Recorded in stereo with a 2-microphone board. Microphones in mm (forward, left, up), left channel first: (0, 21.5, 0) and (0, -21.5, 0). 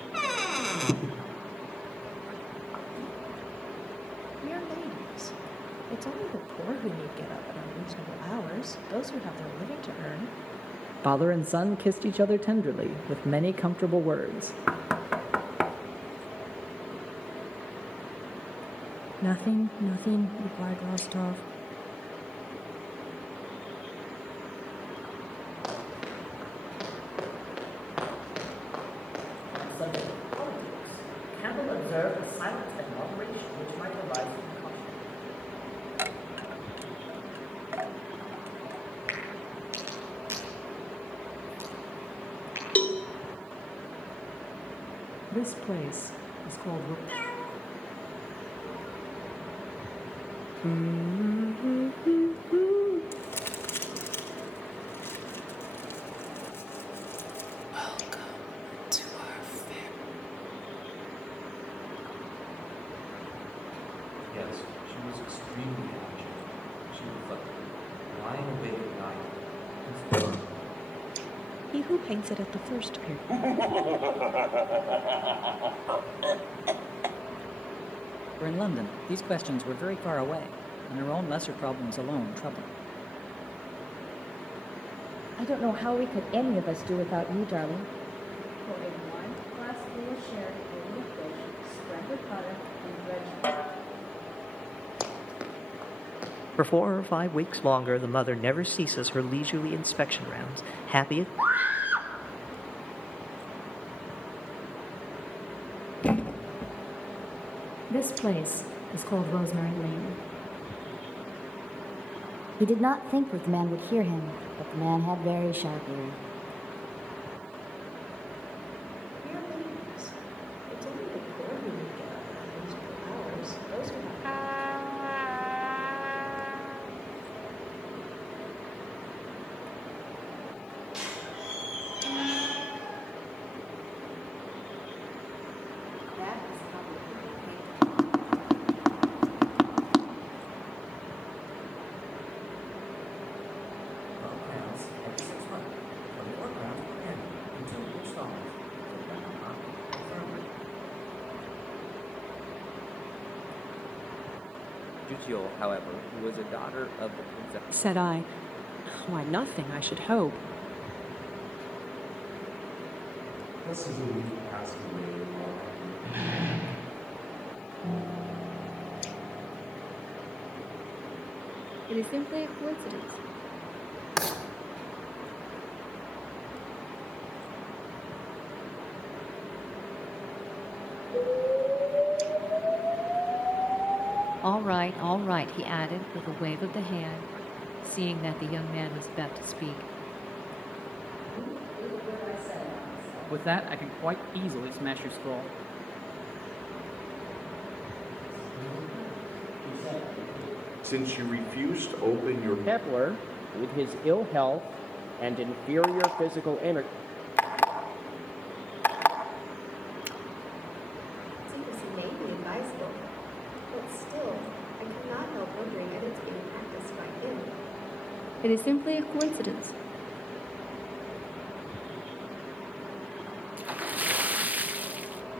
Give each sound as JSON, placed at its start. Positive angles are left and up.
{"t": 0.1, "sound": "a squeak", "side_deg": 0, "distance_m": 1.3}
{"t": 3.0, "sound": "a whoosh", "side_deg": -50, "distance_m": 7.5}
{"t": 4.4, "sound": "a woman speaking", "side_deg": 10, "distance_m": 1.5}
{"t": 11.0, "sound": "a man speaking", "side_deg": -45, "distance_m": 0.5}
{"t": 14.7, "sound": "knocking", "side_deg": -5, "distance_m": 0.8}
{"t": 19.2, "sound": "a woman speaking", "side_deg": 45, "distance_m": 0.8}
{"t": 25.6, "sound": "running footsteps", "side_deg": -20, "distance_m": 9.5}
{"t": 29.5, "sound": "a man speaking", "side_deg": 45, "distance_m": 4.5}
{"t": 36.0, "sound": "a chime", "side_deg": -65, "distance_m": 0.6}
{"t": 39.1, "sound": "a crack", "side_deg": -80, "distance_m": 8.5}
{"t": 42.8, "sound": "a cowbell", "side_deg": 40, "distance_m": 3.0}
{"t": 45.3, "sound": "a woman speaking", "side_deg": 50, "distance_m": 1.2}
{"t": 47.1, "sound": "a cat meowing", "side_deg": 40, "distance_m": 1.8}
{"t": 50.6, "sound": "singing", "side_deg": 50, "distance_m": 0.7}
{"t": 53.1, "sound": "crumpling", "side_deg": 75, "distance_m": 2.5}
{"t": 57.7, "sound": "whispering", "side_deg": -15, "distance_m": 2.5}
{"t": 64.3, "sound": "a man speaking", "side_deg": -30, "distance_m": 7.0}
{"t": 70.1, "sound": "a crack", "side_deg": 50, "distance_m": 3.0}
{"t": 71.7, "sound": "a woman speaking", "side_deg": -20, "distance_m": 0.5}
{"t": 73.3, "sound": "laughter", "side_deg": -70, "distance_m": 0.7}
{"t": 78.4, "sound": "a man speaking", "side_deg": 30, "distance_m": 0.7}
{"t": 85.4, "sound": "a woman speaking", "side_deg": -30, "distance_m": 0.9}
{"t": 88.7, "sound": "a woman speaking", "side_deg": 20, "distance_m": 2.5}
{"t": 93.4, "sound": "a snare drum", "side_deg": 45, "distance_m": 2.5}
{"t": 95.0, "sound": "running footsteps", "side_deg": -25, "distance_m": 3.0}
{"t": 96.6, "sound": "a man speaking", "side_deg": 40, "distance_m": 0.6}
{"t": 101.4, "sound": "a scream", "side_deg": -45, "distance_m": 2.5}
{"t": 106.0, "sound": "a thud", "side_deg": 35, "distance_m": 0.6}
{"t": 107.9, "sound": "a woman speaking", "side_deg": 45, "distance_m": 1.5}
{"t": 112.6, "sound": "a woman speaking", "side_deg": -50, "distance_m": 1.0}
{"t": 119.2, "sound": "a woman speaking", "side_deg": -25, "distance_m": 4.0}
{"t": 124.2, "sound": "a trumpet", "side_deg": -25, "distance_m": 1.0}
{"t": 130.9, "sound": "a squeak", "side_deg": -15, "distance_m": 7.5}
{"t": 136.2, "sound": "a woman speaking", "side_deg": -50, "distance_m": 3.0}
{"t": 137.8, "sound": "tapping", "side_deg": 0, "distance_m": 1.1}
{"t": 144.2, "sound": "a man speaking", "side_deg": -75, "distance_m": 6.5}
{"t": 149.9, "sound": "tapping", "side_deg": 25, "distance_m": 4.0}
{"t": 155.1, "sound": "a man speaking", "side_deg": 40, "distance_m": 0.9}
{"t": 157.7, "sound": "a woman speaking", "side_deg": -40, "distance_m": 0.6}
{"t": 163.6, "sound": "a man speaking", "side_deg": -80, "distance_m": 8.5}
{"t": 166.0, "sound": "a door slam", "side_deg": -55, "distance_m": 6.5}
{"t": 167.8, "sound": "a piano", "side_deg": -55, "distance_m": 4.5}
{"t": 171.9, "sound": "a woman speaking", "side_deg": -40, "distance_m": 0.7}
{"t": 174.2, "sound": "writing", "side_deg": 5, "distance_m": 3.5}
{"t": 181.1, "sound": "an explosion", "side_deg": -5, "distance_m": 6.5}
{"t": 184.4, "sound": "a woman speaking", "side_deg": 35, "distance_m": 0.9}
{"t": 191.2, "sound": "a woman speaking", "side_deg": -45, "distance_m": 5.0}
{"t": 193.3, "sound": "a man speaking", "side_deg": -50, "distance_m": 0.9}
{"t": 198.3, "sound": "a man speaking", "side_deg": -60, "distance_m": 5.5}
{"t": 200.8, "sound": "a man speaking", "side_deg": -75, "distance_m": 2.5}
{"t": 202.7, "sound": "a man speaking", "side_deg": -40, "distance_m": 0.6}
{"t": 205.8, "sound": "an alarm clock", "side_deg": 55, "distance_m": 2.0}
{"t": 210.1, "sound": "a finger snap", "side_deg": -55, "distance_m": 0.9}
{"t": 211.5, "sound": "a woman speaking", "side_deg": -80, "distance_m": 4.0}
{"t": 218.4, "sound": "a woman speaking", "side_deg": 45, "distance_m": 0.9}
{"t": 223.6, "sound": "a splash", "side_deg": -40, "distance_m": 0.7}